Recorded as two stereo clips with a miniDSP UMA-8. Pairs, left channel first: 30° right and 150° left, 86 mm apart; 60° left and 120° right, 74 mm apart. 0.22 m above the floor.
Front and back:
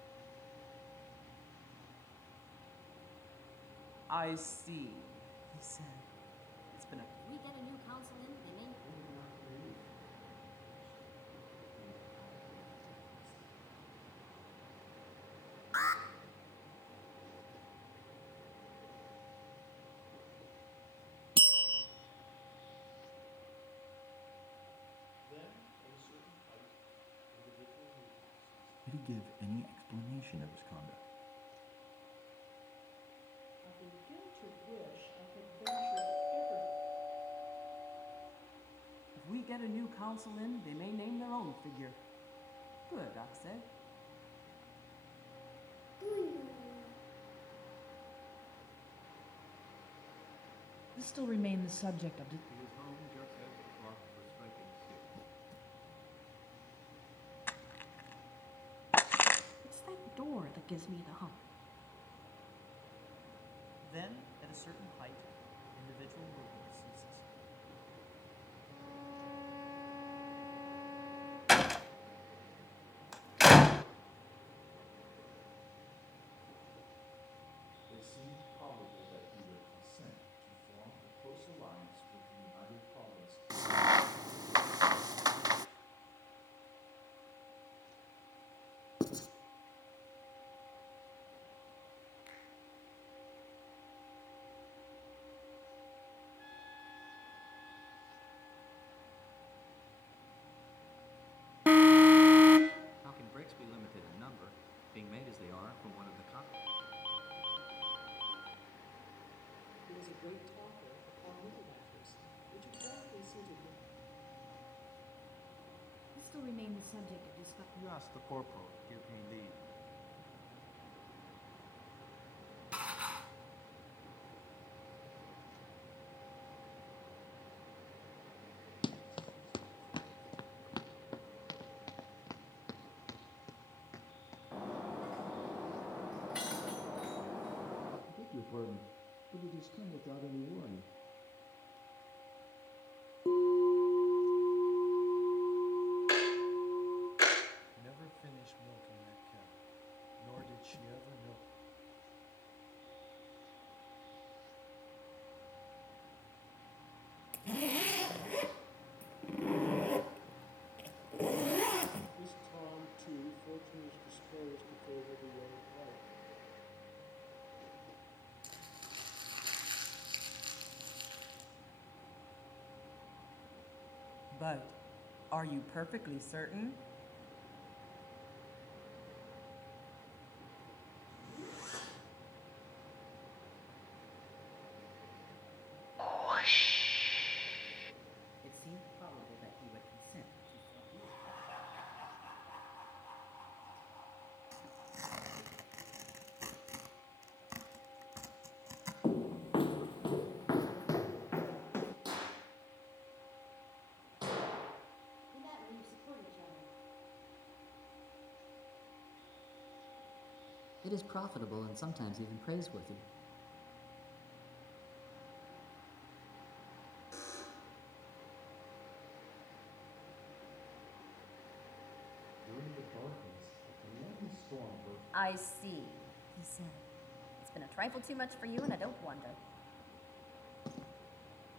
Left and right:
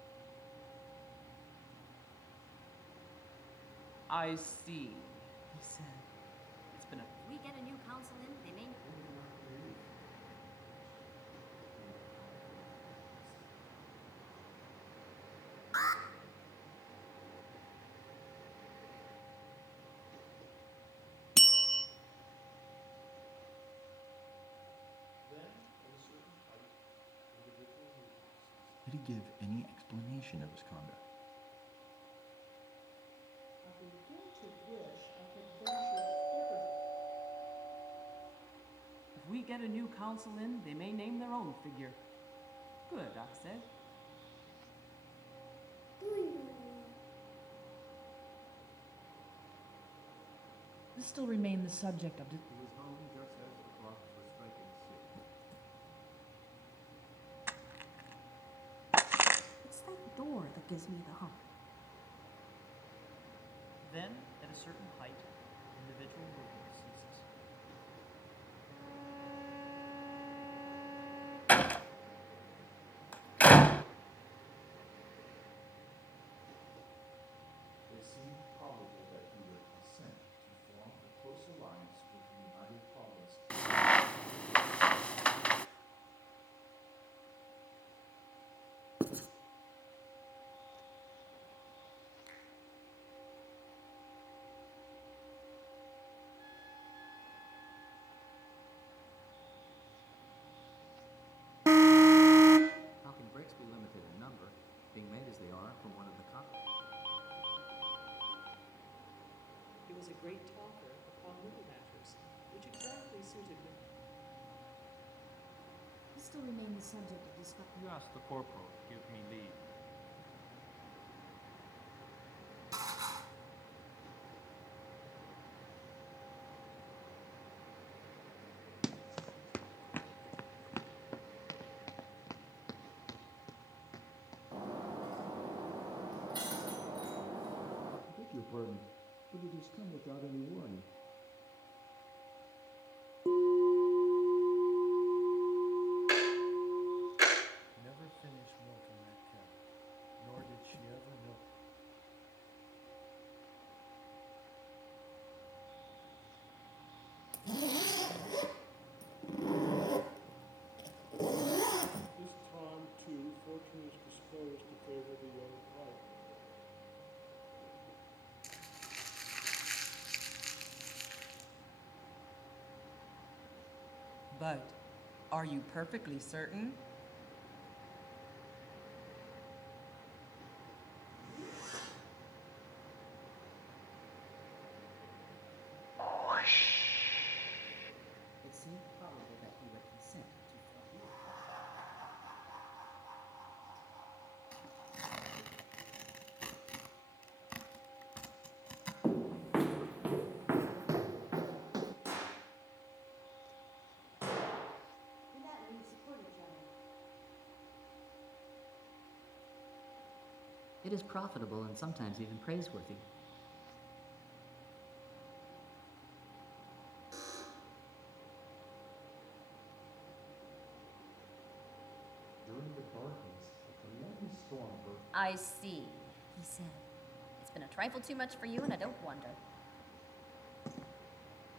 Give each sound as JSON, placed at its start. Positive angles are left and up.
{"t": 4.1, "sound": "a woman speaking", "azimuth_deg": 120, "distance_m": 1.5}
{"t": 7.2, "sound": "a woman speaking", "azimuth_deg": -40, "distance_m": 2.0}
{"t": 8.8, "sound": "a man speaking", "azimuth_deg": -110, "distance_m": 8.5}
{"t": 15.7, "sound": "an alarm", "azimuth_deg": 25, "distance_m": 2.0}
{"t": 21.4, "sound": "a bell", "azimuth_deg": 145, "distance_m": 1.0}
{"t": 25.2, "sound": "a man speaking", "azimuth_deg": -105, "distance_m": 8.5}
{"t": 28.9, "sound": "a man speaking", "azimuth_deg": 130, "distance_m": 1.2}
{"t": 33.6, "sound": "a woman speaking", "azimuth_deg": -145, "distance_m": 6.5}
{"t": 35.6, "sound": "a doorbell", "azimuth_deg": 60, "distance_m": 4.5}
{"t": 39.2, "sound": "a woman speaking", "azimuth_deg": -50, "distance_m": 1.3}
{"t": 46.0, "sound": "a child speaking", "azimuth_deg": 15, "distance_m": 3.5}
{"t": 51.0, "sound": "a woman speaking", "azimuth_deg": -80, "distance_m": 1.0}
{"t": 52.5, "sound": "a man speaking", "azimuth_deg": -100, "distance_m": 2.5}
{"t": 55.1, "sound": "a squeak", "azimuth_deg": 10, "distance_m": 1.1}
{"t": 57.5, "sound": "crushing", "azimuth_deg": -85, "distance_m": 0.6}
{"t": 59.6, "sound": "a woman speaking", "azimuth_deg": 75, "distance_m": 1.4}
{"t": 63.9, "sound": "a man speaking", "azimuth_deg": 115, "distance_m": 1.7}
{"t": 68.7, "sound": "a violin", "azimuth_deg": -165, "distance_m": 5.0}
{"t": 71.5, "sound": "a door slam", "azimuth_deg": 65, "distance_m": 0.6}
{"t": 77.9, "sound": "a man speaking", "azimuth_deg": -110, "distance_m": 8.5}
{"t": 83.5, "sound": "a crack", "azimuth_deg": 130, "distance_m": 0.5}
{"t": 89.0, "sound": "writing", "azimuth_deg": -60, "distance_m": 1.0}
{"t": 92.3, "sound": "a finger snap", "azimuth_deg": -135, "distance_m": 5.5}
{"t": 96.4, "sound": "a trumpet", "azimuth_deg": -110, "distance_m": 3.5}
{"t": 101.7, "sound": "an alarm", "azimuth_deg": -150, "distance_m": 1.3}
{"t": 103.0, "sound": "a man speaking", "azimuth_deg": 70, "distance_m": 2.0}
{"t": 106.5, "sound": "a ringtone", "azimuth_deg": -150, "distance_m": 1.3}
{"t": 109.9, "sound": "a woman speaking", "azimuth_deg": -30, "distance_m": 5.0}
{"t": 112.7, "sound": "a clink", "azimuth_deg": 140, "distance_m": 5.0}
{"t": 116.2, "sound": "a woman speaking", "azimuth_deg": -140, "distance_m": 2.0}
{"t": 117.8, "sound": "a man speaking", "azimuth_deg": 5, "distance_m": 1.4}
{"t": 122.7, "sound": "dishes clattering", "azimuth_deg": -135, "distance_m": 1.4}
{"t": 128.8, "sound": "running footsteps", "azimuth_deg": -40, "distance_m": 0.6}
{"t": 134.5, "sound": "breaking glass", "azimuth_deg": -125, "distance_m": 5.0}
{"t": 138.1, "sound": "a man speaking", "azimuth_deg": -10, "distance_m": 2.5}
{"t": 143.2, "sound": "a bell", "azimuth_deg": -70, "distance_m": 3.0}
{"t": 146.1, "sound": "ticking", "azimuth_deg": -80, "distance_m": 9.0}
{"t": 147.8, "sound": "a man speaking", "azimuth_deg": -135, "distance_m": 1.6}
{"t": 150.4, "sound": "a squeak", "azimuth_deg": 100, "distance_m": 3.0}
{"t": 157.3, "sound": "a zipper", "azimuth_deg": 40, "distance_m": 2.0}
{"t": 162.2, "sound": "a man speaking", "azimuth_deg": -55, "distance_m": 4.0}
{"t": 168.4, "sound": "crumpling", "azimuth_deg": 145, "distance_m": 3.5}
{"t": 174.3, "sound": "a woman speaking", "azimuth_deg": -45, "distance_m": 1.2}
{"t": 181.1, "sound": "a zipper", "azimuth_deg": -85, "distance_m": 6.5}
{"t": 186.0, "sound": "a whoosh", "azimuth_deg": 50, "distance_m": 0.5}
{"t": 188.4, "sound": "a man speaking", "azimuth_deg": -100, "distance_m": 4.0}
{"t": 190.9, "sound": "laughter", "azimuth_deg": -95, "distance_m": 5.5}
{"t": 194.5, "sound": "tearing paper", "azimuth_deg": 120, "distance_m": 1.9}
{"t": 199.0, "sound": "footsteps", "azimuth_deg": -10, "distance_m": 0.7}
{"t": 202.1, "sound": "a gunshot", "azimuth_deg": 180, "distance_m": 8.0}
{"t": 205.3, "sound": "a woman speaking", "azimuth_deg": -170, "distance_m": 7.0}
{"t": 210.8, "sound": "a man speaking", "azimuth_deg": -10, "distance_m": 2.0}
{"t": 217.1, "sound": "a buzzer", "azimuth_deg": -85, "distance_m": 1.9}
{"t": 222.4, "sound": "a man speaking", "azimuth_deg": 160, "distance_m": 6.5}
{"t": 225.1, "sound": "a woman speaking", "azimuth_deg": -40, "distance_m": 1.3}
{"t": 228.6, "sound": "footsteps", "azimuth_deg": 5, "distance_m": 0.6}